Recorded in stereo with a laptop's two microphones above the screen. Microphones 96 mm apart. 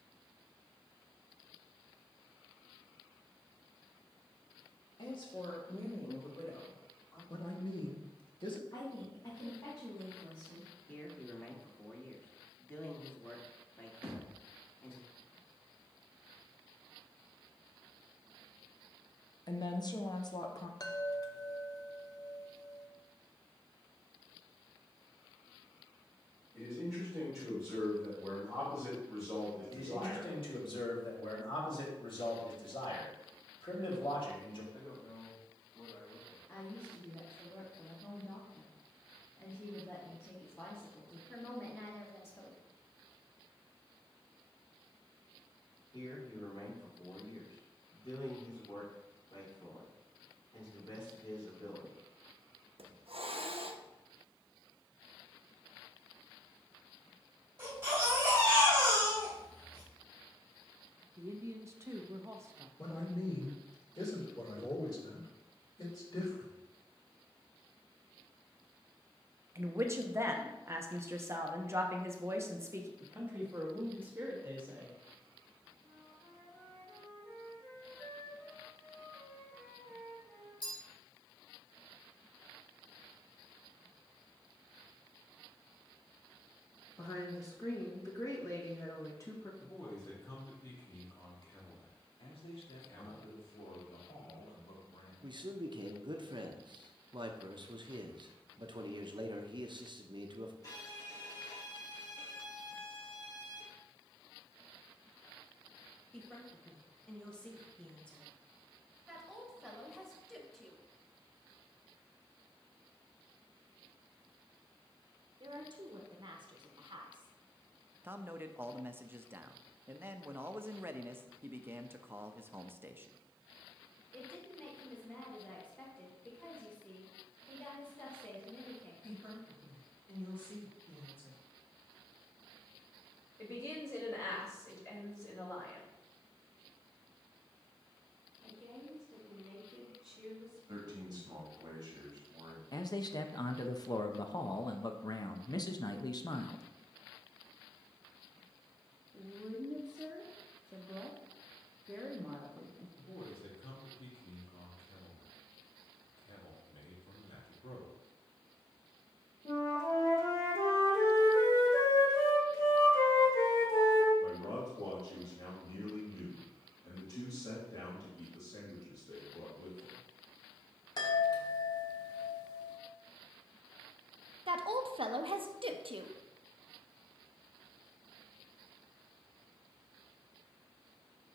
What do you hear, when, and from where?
5.0 s a woman speaking: 55° left (ahead or behind), 1.5 m; by 7.2 s 35° left (ahead or behind), 3.5 m
7.3 s a man speaking: 55° left (ahead or behind), 1.5 m
8.7 s a woman speaking: 30° left (ahead or behind), 2 m
10.9 s a man speaking: 20° left (ahead or behind), 2 m
14.0 s a thud: 10° right (ahead or behind), 1.6 m
19.5 s a woman speaking: 45° left (ahead or behind), 0.8 m
20.8 s a chime: 40° left (ahead or behind), 0.6 m
26.5 s a man speaking: 5° right (ahead or behind), 3.5 m
29.7 s a man speaking: 60° left (ahead or behind), 3 m
34.7 s a man speaking: 50° left (ahead or behind), 2 m
36.5 s a woman speaking: 25° left (ahead or behind), 2 m
41.3 s a woman speaking: 25° left (ahead or behind), 2 m
45.9 s a man speaking: 50° left (ahead or behind), 3 m
52.8 s a hiss: 85° right, 0.7 m
57.6 s a baby crying: 25° right (ahead or behind), 4 m
61.2 s a woman speaking: 30° right (ahead or behind), 0.6 m
62.8 s a man speaking: 45° left (ahead or behind), 3 m
69.5 s a woman speaking: 30° right (ahead or behind), 0.8 m
73.0 s a man speaking: 20° right (ahead or behind), 1.5 m
75.8 s a flute: 10° left (ahead or behind), 3.5 m
80.6 s a bell: 65° left (ahead or behind), 3.5 m
87.0 s a woman speaking: 35° left (ahead or behind), 1.7 m
89.6 s a man speaking: 40° left (ahead or behind), 1.8 m
92.2 s a man speaking: 75° left (ahead or behind), 1.8 m
95.2 s a man speaking: 55° right (ahead or behind), 0.8 m
100.6 s a violin: 40° left (ahead or behind), 1.8 m
106.1 s a woman speaking: 10° left (ahead or behind), 1.3 m
109.1 s a woman speaking: centre (ahead or behind), 2 m
115.4 s a woman speaking: 50° right (ahead or behind), 1.0 m
118.0 s a man speaking: 25° right (ahead or behind), 0.7 m
124.1 s a woman speaking: 20° left (ahead or behind), 1.8 m
129.0 s a woman speaking: 25° left (ahead or behind), 2.5 m
133.4 s a woman speaking: 35° left (ahead or behind), 3 m
138.4 s a woman speaking: 5° right (ahead or behind), 2.5 m
140.7 s a man speaking: 45° right (ahead or behind), 1.8 m
142.7 s a man speaking: 45° left (ahead or behind), 0.5 m
149.1 s a woman speaking: 10° right (ahead or behind), 1.0 m
153.0 s a man speaking: 75° left (ahead or behind), 1.6 m
159.4 s a flute: 30° left (ahead or behind), 1.4 m
164.2 s a man speaking: 40° left (ahead or behind), 2 m
171.0 s a chime: 50° left (ahead or behind), 1.8 m
174.5 s a woman speaking: 70° right (ahead or behind), 0.6 m